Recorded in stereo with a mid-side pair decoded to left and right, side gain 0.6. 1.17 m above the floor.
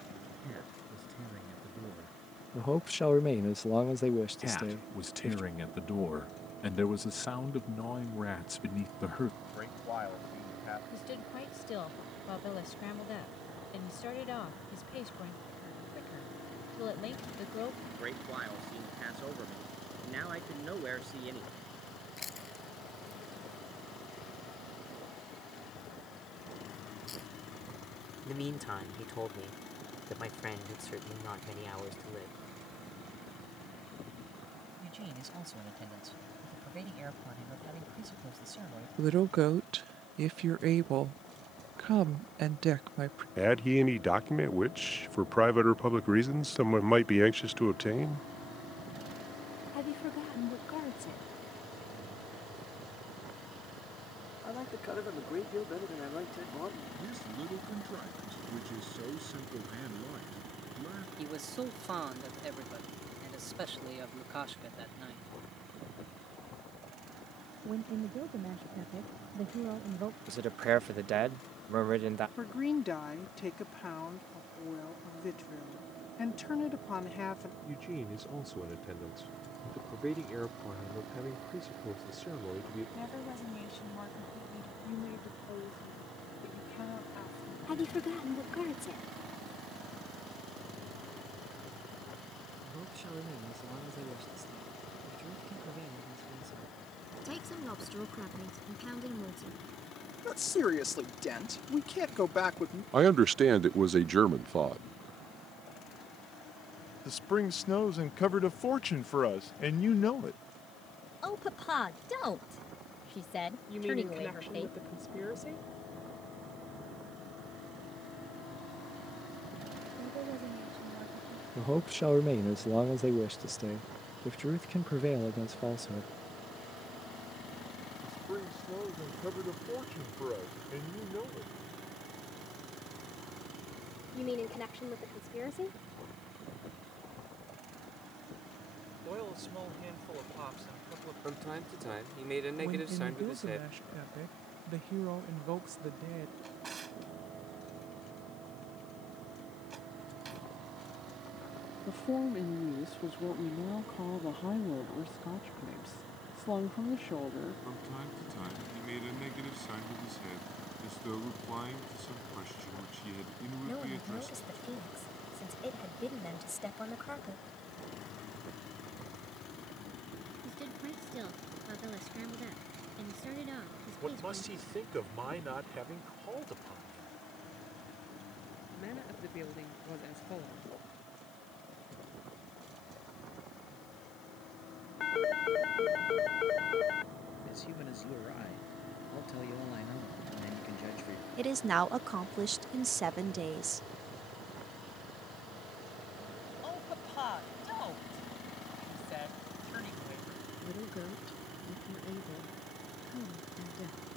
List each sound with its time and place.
0.4 s a man speaking: 20° right; by 2.4 s 25° right
2.5 s a man speaking: 15° left
4.4 s a man speaking: 25° left
9.4 s a man speaking: 45° left
10.9 s a woman speaking: 55° left
17.9 s a man speaking: 35° right
22.2 s chewing: 30° left
28.2 s a man speaking: 25° left
34.8 s a man speaking: 30° right
39.0 s a woman speaking: 55° right
43.4 s a man speaking: straight ahead
49.7 s a woman speaking: 65° left
54.4 s a man speaking: 30° left
57.0 s a man speaking: 40° right
61.2 s a man speaking: 40° right
67.7 s a woman speaking: 55° right
70.3 s a man speaking: 60° right
72.4 s a woman speaking: 30° left
77.7 s a man speaking: 10° right
83.0 s a woman speaking: 30° left
84.8 s a woman speaking: 55° left
87.7 s a woman speaking: 30° left
92.6 s a man speaking: 25° right
97.2 s a woman speaking: straight ahead
100.2 s a woman speaking: 40° left
102.9 s a man speaking: 40° right
107.0 s a man speaking: 45° left
111.2 s a woman speaking: 30° left
113.7 s a woman speaking: 15° left
120.0 s a woman speaking: 65° right
121.5 s a man speaking: straight ahead
128.0 s a man speaking: 5° left
134.1 s a woman speaking: 25° left
139.1 s a man speaking: 45° right
141.2 s a man speaking: 25° right
142.6 s a woman speaking: 70° right
146.4 s a drawer: 30° right
151.9 s a woman speaking: 30° left
157.7 s a man speaking: 10° right
163.7 s a woman speaking: 10° left
170.4 s a woman speaking: 35° right
174.0 s a man speaking: 30° right
178.7 s a woman speaking: 60° left
185.0 s a phone ringing: 45° left
187.4 s a man speaking: 65° left
191.4 s a woman speaking: 35° right
196.6 s a woman speaking: 50° left
200.6 s a woman speaking: 40° left